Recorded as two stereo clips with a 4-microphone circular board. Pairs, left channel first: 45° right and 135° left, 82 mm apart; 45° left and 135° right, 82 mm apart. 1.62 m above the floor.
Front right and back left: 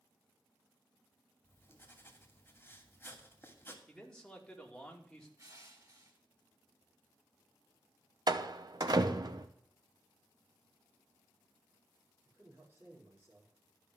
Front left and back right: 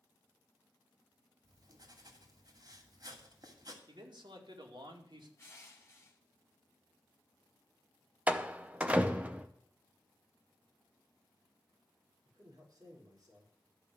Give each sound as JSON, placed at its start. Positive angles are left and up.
{"t": 1.4, "sound": "writing", "azimuth_deg": -110, "distance_m": 2.5}
{"t": 3.9, "sound": "a man speaking", "azimuth_deg": -125, "distance_m": 2.5}
{"t": 5.4, "sound": "crushing", "azimuth_deg": 95, "distance_m": 2.0}
{"t": 8.3, "sound": "a door slam", "azimuth_deg": 155, "distance_m": 0.8}
{"t": 12.2, "sound": "a man speaking", "azimuth_deg": -170, "distance_m": 5.0}